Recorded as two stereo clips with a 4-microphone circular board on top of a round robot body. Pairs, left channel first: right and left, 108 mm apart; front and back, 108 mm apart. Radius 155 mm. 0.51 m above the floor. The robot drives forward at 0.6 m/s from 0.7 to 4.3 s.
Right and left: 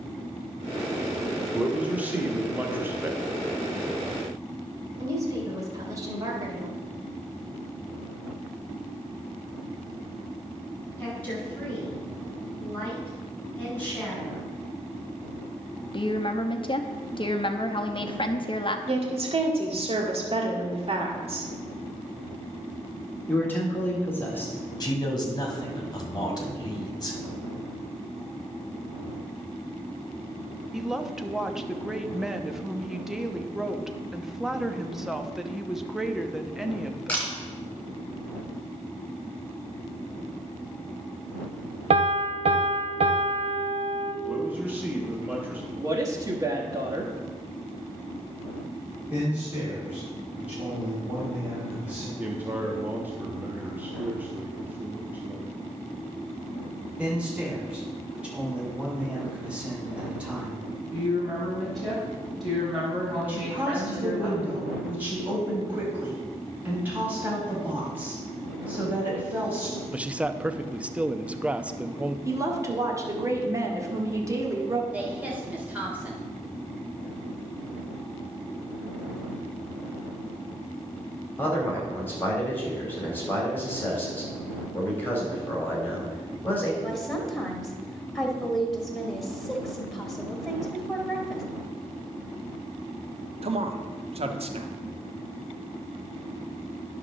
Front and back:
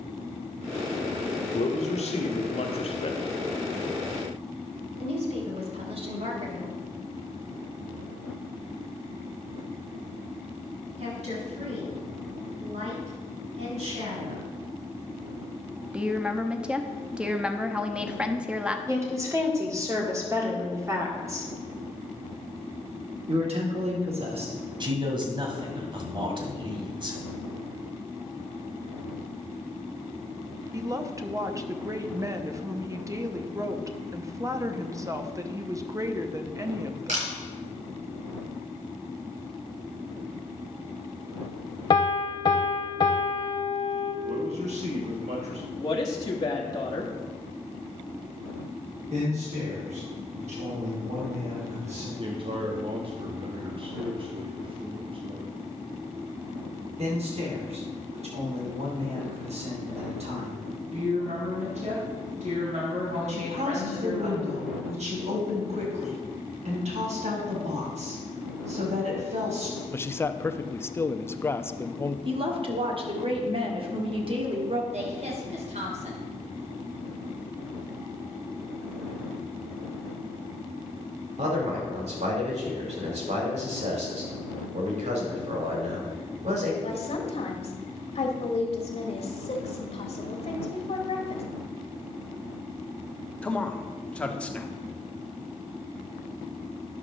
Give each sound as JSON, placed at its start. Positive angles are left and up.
{"t": 1.5, "sound": "a man speaking", "azimuth_deg": 10, "distance_m": 2.0}
{"t": 5.0, "sound": "a woman speaking", "azimuth_deg": 150, "distance_m": 2.0}
{"t": 11.0, "sound": "a woman speaking", "azimuth_deg": -165, "distance_m": 4.5}
{"t": 15.9, "sound": "a woman speaking", "azimuth_deg": -100, "distance_m": 1.0}
{"t": 18.9, "sound": "a woman speaking", "azimuth_deg": 120, "distance_m": 2.0}
{"t": 23.3, "sound": "a man speaking", "azimuth_deg": -160, "distance_m": 1.8}
{"t": 24.8, "sound": "a man speaking", "azimuth_deg": -140, "distance_m": 2.5}
{"t": 30.7, "sound": "a woman speaking", "azimuth_deg": 175, "distance_m": 1.0}
{"t": 37.1, "sound": "a camera shutter", "azimuth_deg": -165, "distance_m": 3.5}
{"t": 41.9, "sound": "a piano", "azimuth_deg": 55, "distance_m": 0.6}
{"t": 44.2, "sound": "a man speaking", "azimuth_deg": 165, "distance_m": 2.5}
{"t": 45.7, "sound": "a woman speaking", "azimuth_deg": 45, "distance_m": 1.3}
{"t": 49.1, "sound": "a man speaking", "azimuth_deg": 165, "distance_m": 3.5}
{"t": 52.2, "sound": "a man speaking", "azimuth_deg": 160, "distance_m": 1.0}
{"t": 57.0, "sound": "a man speaking", "azimuth_deg": 170, "distance_m": 3.5}
{"t": 60.9, "sound": "a woman speaking", "azimuth_deg": 180, "distance_m": 4.5}
{"t": 63.3, "sound": "a woman speaking", "azimuth_deg": 165, "distance_m": 3.5}
{"t": 69.9, "sound": "a man speaking", "azimuth_deg": 25, "distance_m": 0.7}
{"t": 72.2, "sound": "a woman speaking", "azimuth_deg": 150, "distance_m": 1.8}
{"t": 74.9, "sound": "a woman speaking", "azimuth_deg": 165, "distance_m": 3.0}
{"t": 81.4, "sound": "a man speaking", "azimuth_deg": -165, "distance_m": 3.0}
{"t": 86.8, "sound": "a woman speaking", "azimuth_deg": -5, "distance_m": 1.5}
{"t": 93.4, "sound": "a man speaking", "azimuth_deg": 80, "distance_m": 1.1}